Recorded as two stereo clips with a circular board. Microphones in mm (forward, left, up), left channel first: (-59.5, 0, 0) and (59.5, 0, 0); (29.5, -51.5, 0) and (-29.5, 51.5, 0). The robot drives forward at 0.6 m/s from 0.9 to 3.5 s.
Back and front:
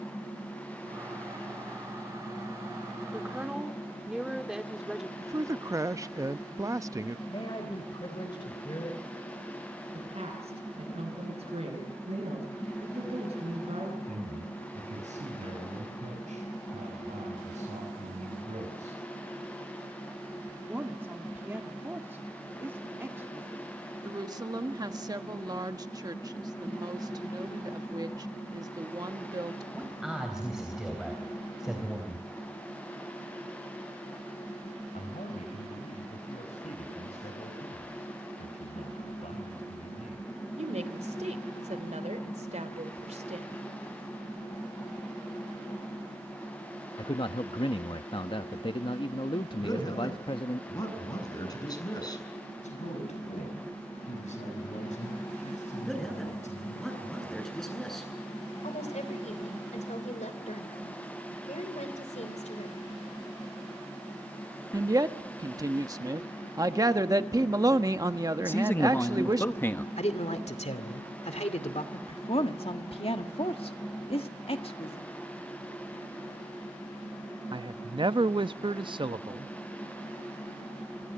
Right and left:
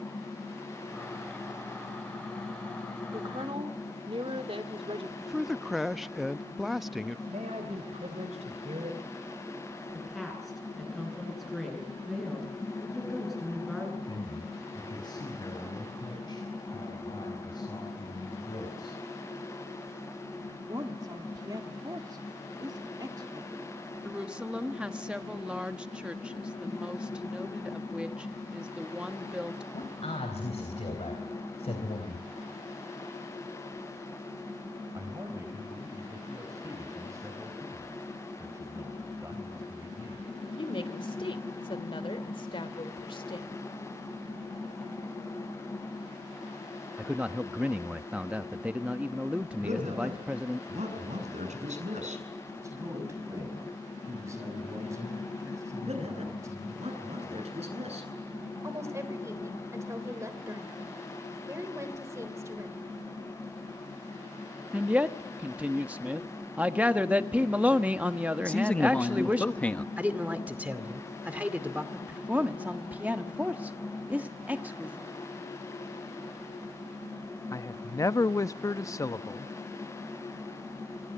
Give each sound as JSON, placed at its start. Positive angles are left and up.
{"t": 3.1, "sound": "a woman speaking", "azimuth_deg": 75, "distance_m": 1.8}
{"t": 5.2, "sound": "a man speaking", "azimuth_deg": 35, "distance_m": 0.5}
{"t": 7.3, "sound": "a man speaking", "azimuth_deg": 130, "distance_m": 4.0}
{"t": 9.9, "sound": "a woman speaking", "azimuth_deg": 30, "distance_m": 9.5}
{"t": 14.1, "sound": "a man speaking", "azimuth_deg": -10, "distance_m": 6.0}
{"t": 20.3, "sound": "a woman speaking", "azimuth_deg": 70, "distance_m": 2.0}
{"t": 24.0, "sound": "a woman speaking", "azimuth_deg": 40, "distance_m": 1.4}
{"t": 29.7, "sound": "a man speaking", "azimuth_deg": -85, "distance_m": 4.0}
{"t": 34.9, "sound": "a man speaking", "azimuth_deg": -175, "distance_m": 3.0}
{"t": 40.6, "sound": "a woman speaking", "azimuth_deg": -15, "distance_m": 2.5}
{"t": 47.0, "sound": "a man speaking", "azimuth_deg": -165, "distance_m": 0.6}
{"t": 49.6, "sound": "a man speaking", "azimuth_deg": 120, "distance_m": 6.5}
{"t": 52.6, "sound": "a man speaking", "azimuth_deg": -175, "distance_m": 6.5}
{"t": 55.8, "sound": "a man speaking", "azimuth_deg": 90, "distance_m": 8.0}
{"t": 58.6, "sound": "a woman speaking", "azimuth_deg": -175, "distance_m": 3.5}
{"t": 64.7, "sound": "a man speaking", "azimuth_deg": 45, "distance_m": 1.2}
{"t": 68.5, "sound": "a man speaking", "azimuth_deg": -130, "distance_m": 0.9}
{"t": 70.0, "sound": "a man speaking", "azimuth_deg": -165, "distance_m": 2.0}
{"t": 71.9, "sound": "a woman speaking", "azimuth_deg": -165, "distance_m": 1.7}
{"t": 77.5, "sound": "a man speaking", "azimuth_deg": -10, "distance_m": 0.6}